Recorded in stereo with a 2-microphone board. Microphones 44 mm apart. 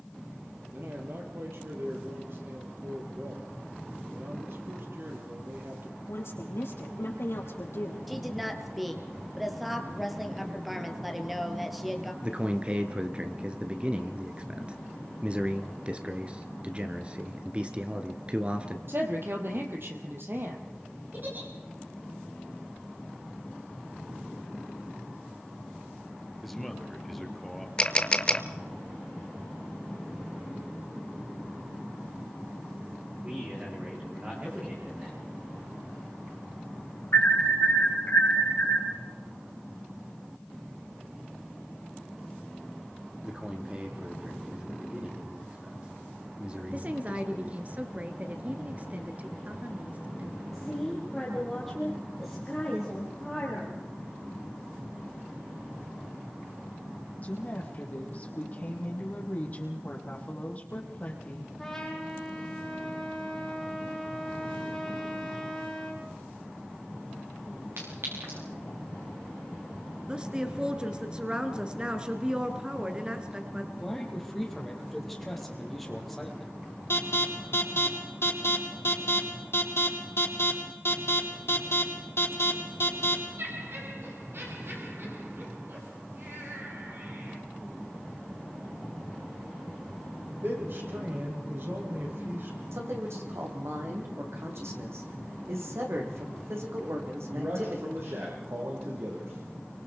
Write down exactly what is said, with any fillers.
Then I am not quite sure they are going to stand real well. But on this first journey, they may have to... Once they missed it, nothing else would do. She did not speak, but a soft rustling of her garments let him know that she had gone... The coin paid for the drink is the beginning of the expense. Misery, disgrace, degeneracy, and bestiality too often. Cedric held the handkerchief in his hand. His mother is a co-op. We, at any rate, were not implicated in that. The coin paid for the drink is the beginning of the expense. Misery. This anxiety became so great that it even extended to the other months. See, cried the watchman, the sky is on fire. Soon after this, we came into a region where buffaloes were plenty. Thus the effulgence that surrounds us now shall be o'erpowered in aspect by... Why aren't we free from it after the stress of the usual excitement? Strand is only a few... Something which is called mind or consciousness is severed from the physical organs and activity. From the shack, calling to the others.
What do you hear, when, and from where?
0.7 s a man speaking: 60° right (ahead or behind), 3 m
6.1 s a woman speaking: 70° left (ahead or behind), 4.5 m
8.1 s a woman speaking: centre (ahead or behind), 2.5 m
12.2 s a man speaking: 25° right (ahead or behind), 1.3 m
18.9 s a woman speaking: 60° right (ahead or behind), 3 m
21.1 s a giggle: 45° right (ahead or behind), 6 m
26.4 s a man speaking: 5° left (ahead or behind), 1.9 m
27.8 s a camera shutter: 25° left (ahead or behind), 0.9 m
33.2 s a man speaking: 30° right (ahead or behind), 9 m
37.1 s an alarm: 60° left (ahead or behind), 2.5 m
43.2 s a man speaking: 30° right (ahead or behind), 4.5 m
46.7 s a woman speaking: 35° right (ahead or behind), 1.3 m
50.5 s a woman speaking: 5° left (ahead or behind), 4 m
57.2 s a woman speaking: 35° left (ahead or behind), 4 m
61.6 s a trumpet: 10° left (ahead or behind), 5 m
67.8 s a clink: 70° right (ahead or behind), 6.5 m
70.1 s a woman speaking: 20° right (ahead or behind), 1.4 m
73.8 s a man speaking: 5° left (ahead or behind), 4 m
76.9 s an alarm: 65° left (ahead or behind), 4.5 m
83.4 s laughter: 65° right (ahead or behind), 4.5 m
90.3 s a man speaking: 60° right (ahead or behind), 6 m
92.7 s a man speaking: 75° right (ahead or behind), 4.5 m
97.3 s a man speaking: 75° right (ahead or behind), 5 m